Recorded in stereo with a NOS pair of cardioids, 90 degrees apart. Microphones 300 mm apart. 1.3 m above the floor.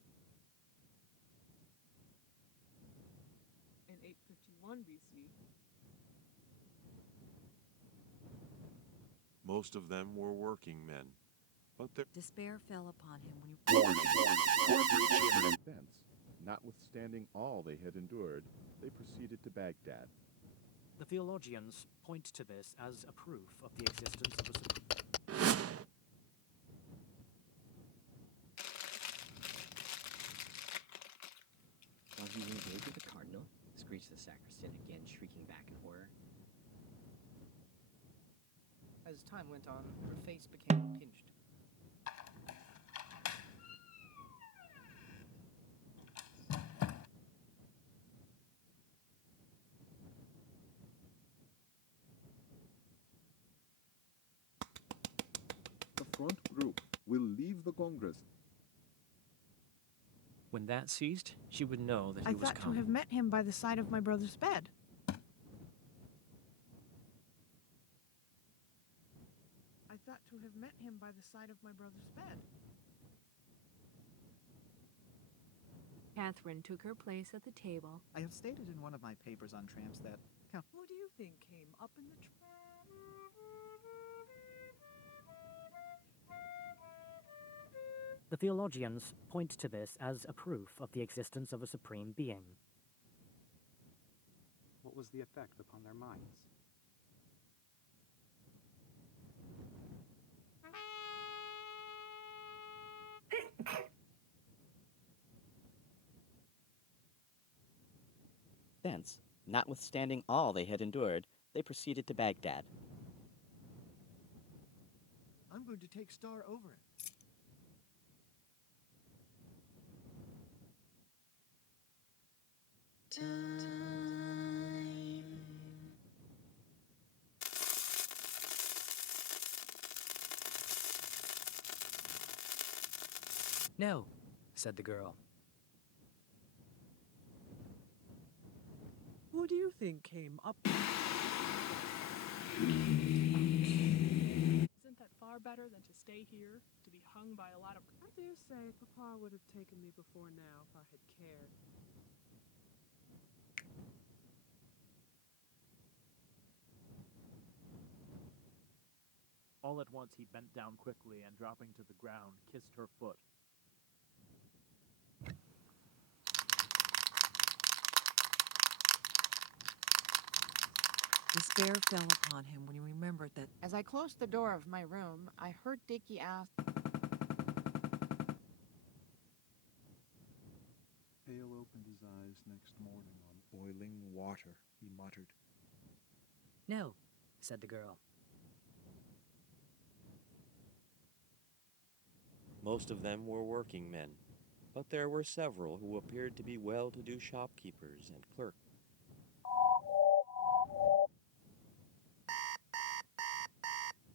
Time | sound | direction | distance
3.9 | a woman speaking | 60° left | ?
9.4 | a man speaking | 70° right | ?
12.1 | a woman speaking | 50° left | ?
13.7 | an alarm | 55° right | ?
15.7 | a man speaking | 35° right | ?
21.0 | a man speaking | 70° left | ?
23.8 | typing on a keyboard | 55° left | ?
25.3 | a whoosh | 50° right | ?
28.6 | chewing | 65° left | ?
32.2 | a man speaking | 60° right | ?
39.0 | a man speaking | 60° right | ?
40.7 | a snare drum | 25° right | ?
42.1 | a squeak | 65° left | ?
54.6 | a clap | 70° right | ?
56.0 | a man speaking | 55° left | ?
60.5 | a man speaking | 70° right | ?
62.2 | a woman speaking | 65° left | ?
65.1 | a thud | 65° left | ?
69.9 | a woman speaking | 50° left | ?
76.2 | a woman speaking | 65° right | ?
78.1 | a man speaking | 60° left | ?
80.7 | a woman speaking | 60° left | ?
82.4 | a flute | 65° left | ?
88.3 | a man speaking | 5° left | ?
94.8 | a man speaking | 65° left | ?
100.6 | a trumpet | 65° left | ?
103.3 | a sneeze | 60° right | ?
108.8 | a man speaking | 20° left | ?
115.5 | a man speaking | 60° left | ?
117.0 | a dropped coin | 70° left | ?
123.1 | singing | 40° left | ?
127.4 | frying | 65° left | ?
133.8 | a man speaking | 60° left | ?
139.3 | a woman speaking | 45° right | ?
140.7 | singing | 60° left | ?
144.8 | a woman speaking | 60° left | ?
148.0 | a woman speaking | 65° left | ?
153.6 | a finger snap | 30° left | ?
159.6 | a man speaking | 65° right | ?
165.2 | ticking | 60° right | ?
171.3 | a woman speaking | 55° right | ?
173.6 | a woman speaking | 70° right | ?
176.6 | a gunshot | 55° left | ?
181.3 | a man speaking | 70° left | ?
183.5 | a man speaking | 35° left | ?
186.7 | a man speaking | 50° right | ?
192.6 | a man speaking | 25° right | ?
199.4 | a siren | 60° left | ?
202.3 | an alarm clock | 55° right | ?